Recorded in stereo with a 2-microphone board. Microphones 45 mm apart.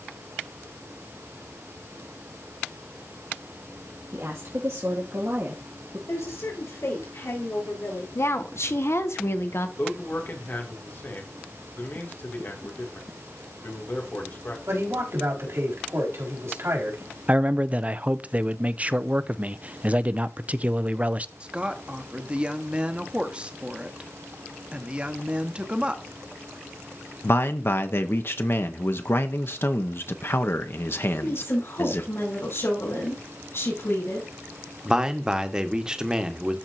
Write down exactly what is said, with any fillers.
He asked for the sword of Goliath. But there's a certain fate hanging over Millie. Now, she has really got... Though the work in hand was the same, the means to the end were different. We will therefore describe... But he walked about the paved court till he was tired. I remembered that I hoped they would make short work of me, as I did not particularly relish... Scott offered the young men a horse for it, and the young men took him up. By and by they reached a man who was grinding stones to powder in his hands. Some hope, as if... my little Chauvelin, she pleaded. By and by they reached a man who was...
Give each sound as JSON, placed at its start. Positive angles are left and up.
{"t": 4.1, "sound": "a woman speaking", "side_deg": -75, "distance_m": 2.0}
{"t": 6.1, "sound": "a woman speaking", "side_deg": 80, "distance_m": 4.5}
{"t": 8.2, "sound": "a woman speaking", "side_deg": 80, "distance_m": 1.1}
{"t": 9.8, "sound": "a man speaking", "side_deg": 50, "distance_m": 2.5}
{"t": 14.7, "sound": "a man speaking", "side_deg": -80, "distance_m": 4.0}
{"t": 17.3, "sound": "a man speaking", "side_deg": -30, "distance_m": 0.5}
{"t": 21.4, "sound": "a woman speaking", "side_deg": -25, "distance_m": 1.1}
{"t": 27.2, "sound": "a man speaking", "side_deg": 60, "distance_m": 0.9}
{"t": 31.1, "sound": "a woman speaking", "side_deg": 70, "distance_m": 6.0}
{"t": 34.9, "sound": "a man speaking", "side_deg": -20, "distance_m": 1.2}